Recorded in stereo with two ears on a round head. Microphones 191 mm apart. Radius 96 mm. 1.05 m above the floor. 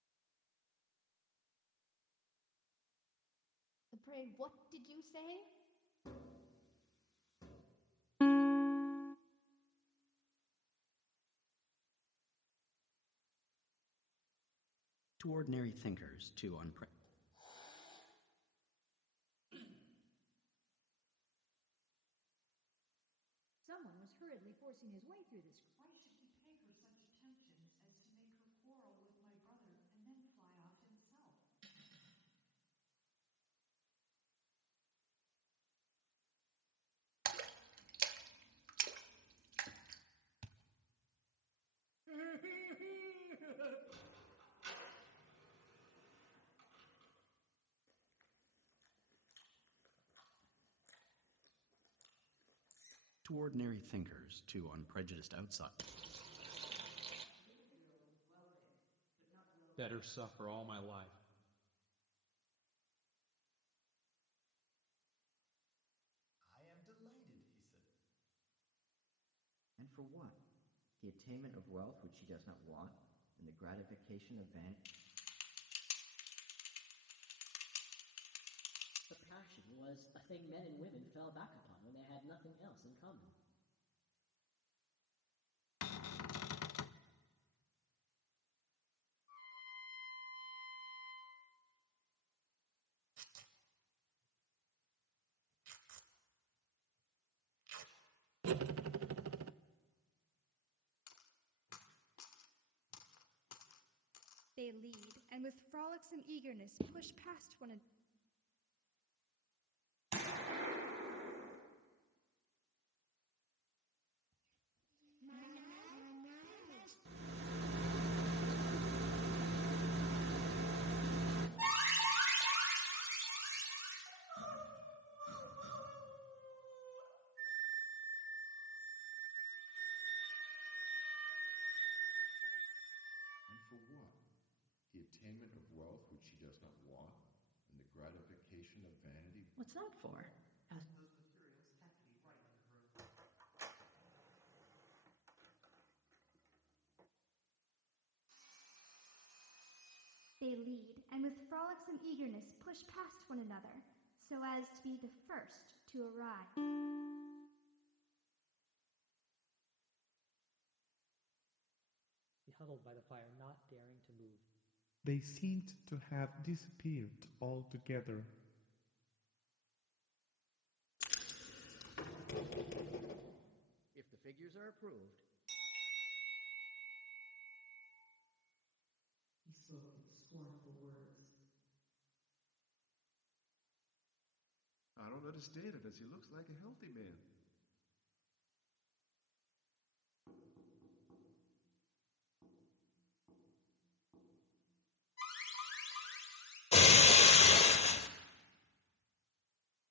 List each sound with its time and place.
3.9 s a woman speaking: 20° left (ahead or behind), 1.1 m
6.0 s tapping: 20° left (ahead or behind), 2 m
8.2 s a guitar: 5° left (ahead or behind), 0.8 m
15.2 s a man speaking: 65° left (ahead or behind), 0.7 m
16.9 s a hiss: 25° left (ahead or behind), 3.5 m
19.5 s throat clearing: 25° right (ahead or behind), 1.7 m
23.6 s a woman speaking: 45° right (ahead or behind), 1.0 m
25.8 s a woman speaking: 10° right (ahead or behind), 7 m
31.6 s cutlery clinking: 65° right (ahead or behind), 8 m
37.2 s a splash: 40° right (ahead or behind), 0.8 m
40.4 s a thud: 35° right (ahead or behind), 1.1 m
42.1 s laughter: 75° right (ahead or behind), 2 m
43.9 s a sliding door: 60° right (ahead or behind), 7.5 m
47.9 s chewing: 15° left (ahead or behind), 3 m
53.2 s a man speaking: 80° right, 0.7 m
55.8 s frying: 30° right (ahead or behind), 1.4 m
57.4 s a woman speaking: 35° right (ahead or behind), 7.5 m
59.8 s a man speaking: 25° right (ahead or behind), 0.9 m
66.4 s a man speaking: centre (ahead or behind), 4.5 m
69.8 s a man speaking: 65° right (ahead or behind), 1.1 m
74.8 s typing on a keyboard: 80° left, 1.2 m
79.1 s a man speaking: 45° left (ahead or behind), 1.4 m
85.8 s a cupboard door: 75° left (ahead or behind), 0.5 m
89.3 s a trumpet: 50° left (ahead or behind), 5 m
93.2 s tearing paper: 65° right (ahead or behind), 1.4 m
98.4 s cutlery clinking: 70° right (ahead or behind), 0.6 m
101.1 s a dropped coin: 80° left, 1.7 m
104.6 s a woman speaking: 35° right (ahead or behind), 0.5 m
106.8 s a zipper: 25° right (ahead or behind), 0.9 m
110.1 s a gunshot: 35° right (ahead or behind), 6 m
114.3 s a cupboard door: 40° right (ahead or behind), 1.5 m
117.0 s a rattle: 50° right (ahead or behind), 1.4 m
121.6 s an alarm: 10° right (ahead or behind), 7.5 m
124.1 s crying: 60° right (ahead or behind), 10 m
127.4 s a flute: 45° right (ahead or behind), 7.5 m
133.5 s a man speaking: 40° left (ahead or behind), 2 m
139.6 s a woman speaking: 55° right (ahead or behind), 1.3 m
140.9 s a man speaking: 15° right (ahead or behind), 9.5 m
142.9 s a sliding door: 15° right (ahead or behind), 0.6 m
148.3 s sawing: 40° right (ahead or behind), 10 m
150.4 s a woman speaking: 75° right (ahead or behind), 0.9 m
156.6 s a guitar: 25° left (ahead or behind), 0.9 m
162.5 s a man speaking: 30° right (ahead or behind), 0.7 m
165.0 s a man speaking: 40° left (ahead or behind), 0.6 m
171.0 s writing: 50° left (ahead or behind), 3 m
173.9 s a man speaking: 50° right (ahead or behind), 0.9 m
175.5 s a bell: 35° right (ahead or behind), 8 m
179.4 s a woman speaking: 25° right (ahead or behind), 10 m
185.0 s a man speaking: 75° left (ahead or behind), 1.5 m
190.3 s knocking: 5° right (ahead or behind), 9 m
195.2 s an alarm: 60° left (ahead or behind), 4.5 m
196.7 s breaking glass: 30° left (ahead or behind), 1.2 m